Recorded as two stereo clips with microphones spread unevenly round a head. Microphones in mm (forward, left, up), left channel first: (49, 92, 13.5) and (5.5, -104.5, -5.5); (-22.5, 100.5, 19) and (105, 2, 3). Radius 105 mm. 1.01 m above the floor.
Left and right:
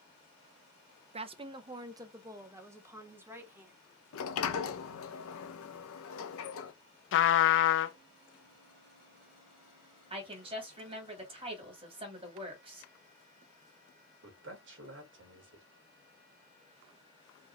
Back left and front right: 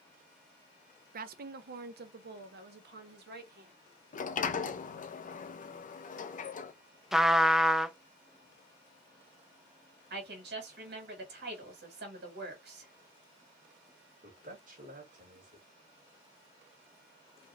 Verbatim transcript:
grasping the horns of the bull that was upon his right hand. I can just remember the titles of some of the works. That's Latin, is it?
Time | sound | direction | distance
1.1 | a woman speaking | 50° right | 0.5 m
4.1 | a sliding door | 100° left | 0.6 m
7.1 | a trumpet | 50° left | 0.6 m
10.1 | a woman speaking | 40° right | 2.5 m
14.2 | a man speaking | 85° right | 1.9 m